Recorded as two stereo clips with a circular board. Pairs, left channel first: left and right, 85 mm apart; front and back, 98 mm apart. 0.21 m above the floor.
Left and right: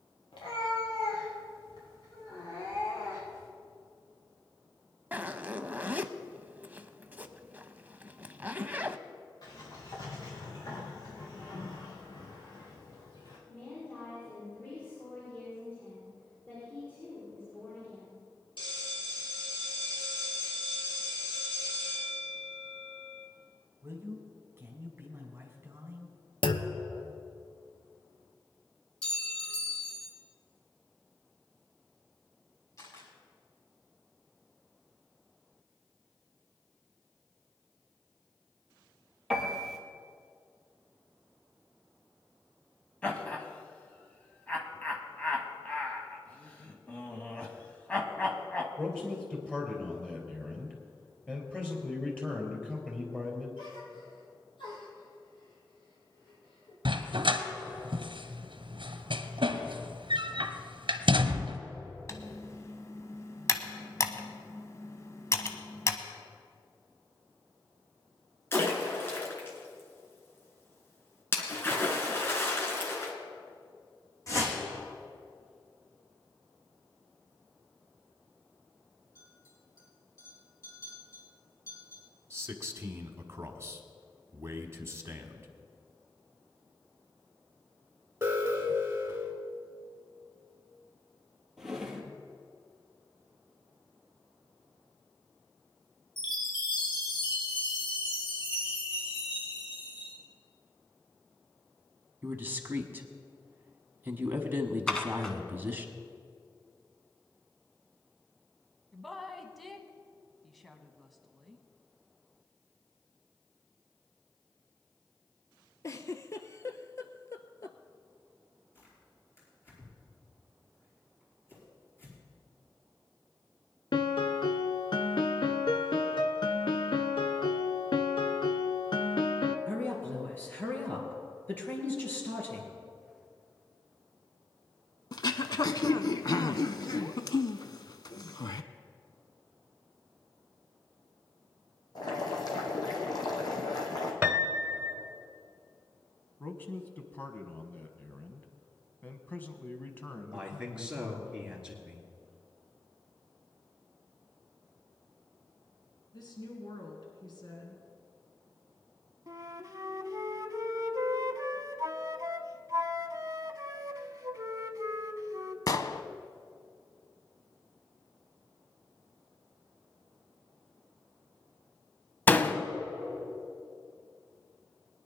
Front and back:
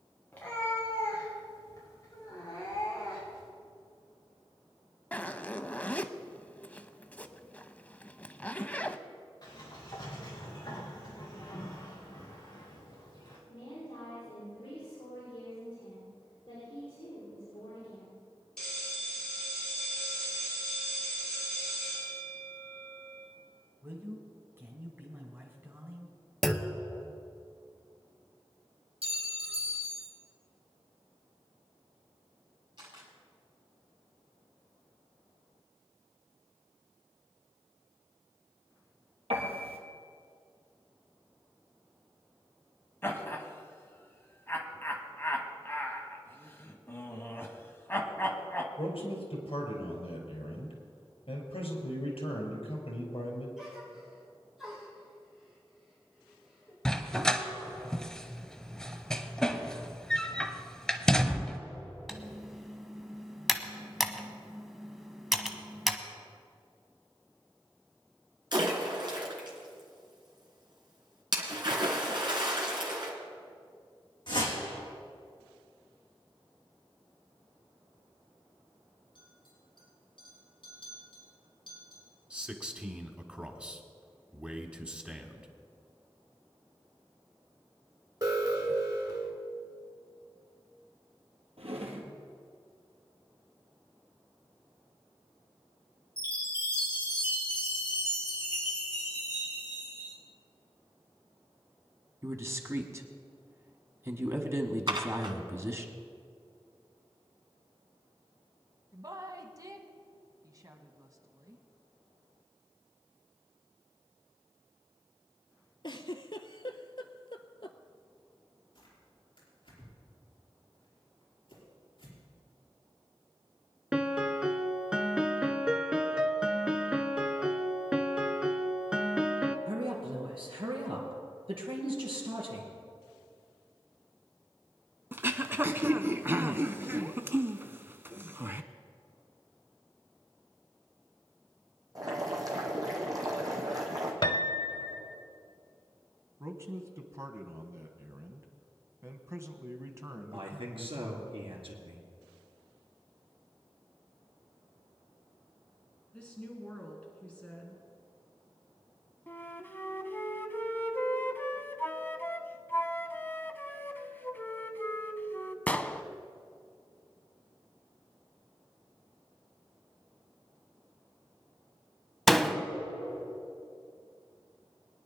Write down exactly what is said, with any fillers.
Will you, can you be my wife, darling? Roguesmith departed on that errand, and presently returned accompanied by a sixteen across. Way to stand. You are discreet, and you evidently desire a position. Goodbye, Dick, he shouted lustily. Hurry up, Lois, hurry up. The train is just starting. Roguesmith departed on that errand, and presently returned. I think so, he answered me. This new world, he said.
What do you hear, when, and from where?
0.3 s a cat meowing: 70° left, 4.5 m; by 3.5 s 50° left, 7.5 m
5.1 s a zipper: 55° right, 0.6 m
9.4 s a sliding door: 50° left, 4 m
13.5 s a woman speaking: 25° left, 5.5 m
18.6 s a bell: 80° left, 5 m
23.8 s a man speaking: 130° right, 1.9 m
26.4 s a clunk: 85° left, 1.0 m
29.0 s a clink: 170° left, 4 m
32.8 s a camera shutter: 140° left, 6 m
39.3 s a piano: straight behind, 2 m
43.0 s laughter: 40° left, 1.6 m
48.8 s a man speaking: 10° left, 3.5 m
53.6 s a gasp: 95° left, 4.5 m
56.9 s a dog barking: 85° right, 1.0 m
62.1 s typing on a keyboard: 95° left, 0.9 m
68.5 s a splash: 150° left, 2.5 m
74.3 s a whoosh: 40° left, 3.5 m
79.2 s a clink: 35° left, 4.5 m
82.3 s a man speaking: 110° right, 1.3 m
88.2 s an alarm: 145° right, 2.5 m
91.6 s a drawer: 175° right, 2 m
96.2 s a chime: 120° left, 5 m
102.2 s a man speaking: 140° right, 1.3 m
104.9 s dishes clattering: 170° left, 1.4 m
108.9 s a woman speaking: straight behind, 1.2 m
115.8 s a giggle: 35° left, 0.8 m
118.8 s tearing paper: 30° left, 5 m
123.9 s a piano: 100° left, 0.7 m
129.7 s a woman speaking: 155° left, 3 m
135.1 s throat clearing: 115° left, 0.6 m
141.9 s boiling: 130° left, 2.5 m
144.2 s a piano: 20° right, 1.5 m
146.4 s a man speaking: 145° left, 1.2 m
150.3 s a man speaking: 165° right, 2.5 m
156.1 s a woman speaking: 75° left, 2 m
159.3 s a flute: 60° right, 0.6 m
165.7 s an explosion: 70° left, 0.5 m
172.3 s a door slam: 85° left, 0.7 m